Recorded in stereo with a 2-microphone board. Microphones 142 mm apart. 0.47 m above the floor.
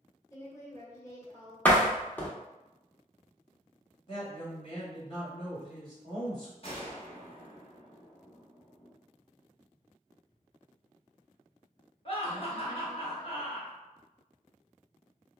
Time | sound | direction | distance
0.3 | a woman speaking | 25° left (ahead or behind) | 1.1 m
1.6 | a door slam | 15° left (ahead or behind) | 0.6 m
4.1 | a woman speaking | 35° left (ahead or behind) | 1.6 m
6.6 | a gunshot | 40° left (ahead or behind) | 0.8 m
12.1 | laughter | 40° left (ahead or behind) | 1.0 m